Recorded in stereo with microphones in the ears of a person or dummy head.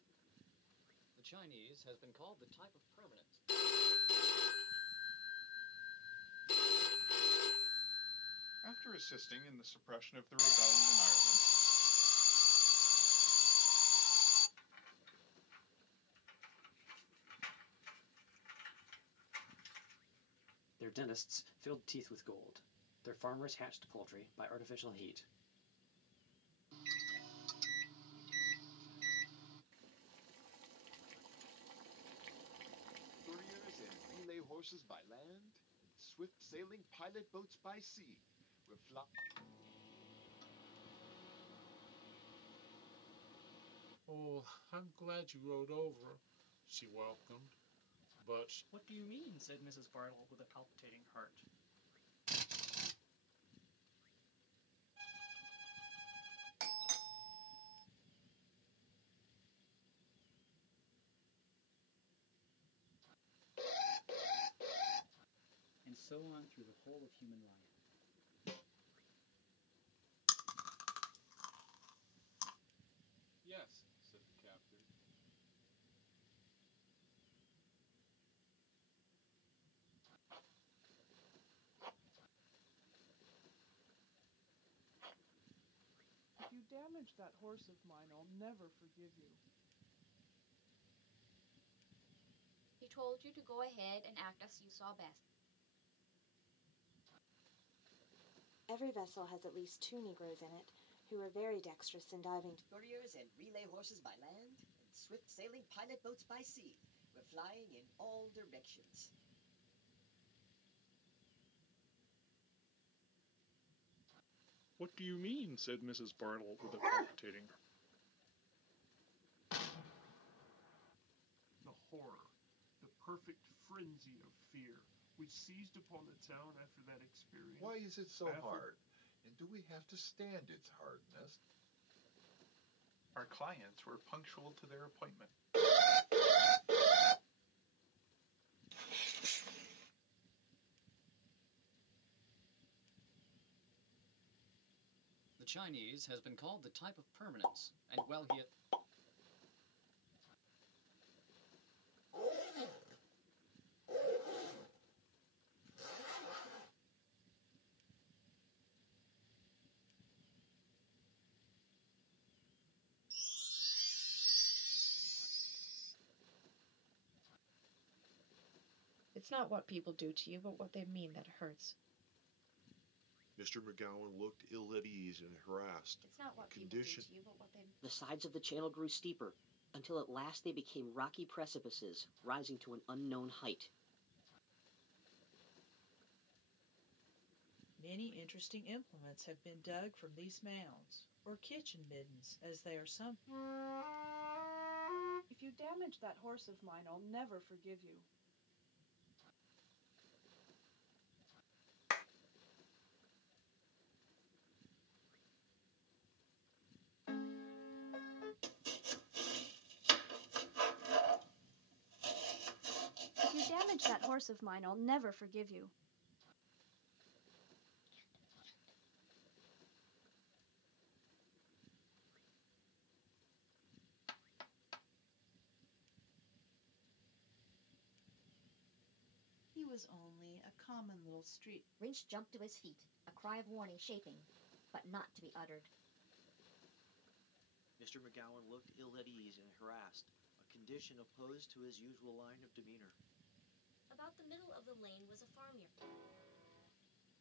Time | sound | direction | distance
1.2 | a man speaking | 55° right (ahead or behind) | 0.8 m
3.5 | a phone ringing | 55° left (ahead or behind) | 0.9 m
8.6 | a man speaking | 10° left (ahead or behind) | 1.0 m
10.4 | an alarm | 55° left (ahead or behind) | 0.6 m
14.6 | keys jangling | 55° left (ahead or behind) | 1.0 m
20.8 | a man speaking | 70° left (ahead or behind) | 0.7 m
26.7 | a microwave | 70° right (ahead or behind) | 0.6 m
29.7 | boiling | 60° right (ahead or behind) | 0.7 m
33.3 | a man speaking | 10° left (ahead or behind) | 0.7 m
39.1 | a microwave | 20° left (ahead or behind) | 0.6 m
44.1 | a man speaking | 70° right (ahead or behind) | 0.9 m
48.7 | a man speaking | 70° left (ahead or behind) | 1.3 m
52.3 | a drill | 30° right (ahead or behind) | 1.1 m
55.0 | a violin | 20° right (ahead or behind) | 1.3 m
56.6 | a doorbell | 45° right (ahead or behind) | 0.5 m
63.6 | an alarm | 40° left (ahead or behind) | 0.7 m
65.8 | a man speaking | 55° left (ahead or behind) | 1.0 m
68.5 | a snare drum | 35° left (ahead or behind) | 0.8 m
70.3 | chewing | 75° left (ahead or behind) | 0.5 m
73.4 | a man speaking | 20° right (ahead or behind) | 0.9 m
80.3 | a zipper | 10° right (ahead or behind) | 0.6 m
86.4 | a woman speaking | 15° right (ahead or behind) | 0.6 m
92.8 | a woman speaking | 70° right (ahead or behind) | 1.0 m
98.7 | a woman speaking | 20° left (ahead or behind) | 0.9 m
102.7 | a man speaking | 30° right (ahead or behind) | 1.2 m
114.8 | a man speaking | centre (ahead or behind) | 0.6 m
116.6 | a dog barking | 15° right (ahead or behind) | 1.7 m
119.5 | an explosion | 65° left (ahead or behind) | 0.8 m
121.6 | a man speaking | 15° right (ahead or behind) | 1.5 m
127.6 | a man speaking | 25° right (ahead or behind) | 1.2 m
133.2 | a man speaking | 5° left (ahead or behind) | 1.1 m
135.5 | an alarm | 35° right (ahead or behind) | 1.2 m
138.7 | a sneeze | 40° right (ahead or behind) | 0.7 m
145.4 | a man speaking | 75° right (ahead or behind) | 1.0 m
147.4 | a pop | 50° left (ahead or behind) | 0.8 m
152.1 | a zipper | 65° left (ahead or behind) | 1.3 m
163.1 | a chime | 5° right (ahead or behind) | 1.0 m
169.2 | a woman speaking | 40° right (ahead or behind) | 0.7 m
173.4 | a man speaking | 65° right (ahead or behind) | 0.7 m
176.0 | a woman speaking | 25° right (ahead or behind) | 1.2 m
177.8 | a man speaking | 5° left (ahead or behind) | 0.6 m
187.8 | a woman speaking | 40° left (ahead or behind) | 0.9 m
193.3 | a flute | 65° left (ahead or behind) | 1.1 m
195.3 | a woman speaking | 25° right (ahead or behind) | 1.3 m
201.9 | a clap | 60° left (ahead or behind) | 0.7 m
207.1 | a piano | 60° left (ahead or behind) | 0.7 m
208.4 | chopping | 60° right (ahead or behind) | 1.1 m
213.2 | a woman speaking | 65° right (ahead or behind) | 0.5 m
217.9 | whispering | 60° left (ahead or behind) | 0.6 m
224.1 | knocking | 20° left (ahead or behind) | 0.6 m
229.6 | a woman speaking | 50° left (ahead or behind) | 1.0 m
231.8 | a woman speaking | 15° right (ahead or behind) | 0.7 m
237.8 | a man speaking | 65° left (ahead or behind) | 0.7 m
243.9 | a woman speaking | 80° left | 1.2 m
245.8 | a piano | 15° right (ahead or behind) | 1.3 m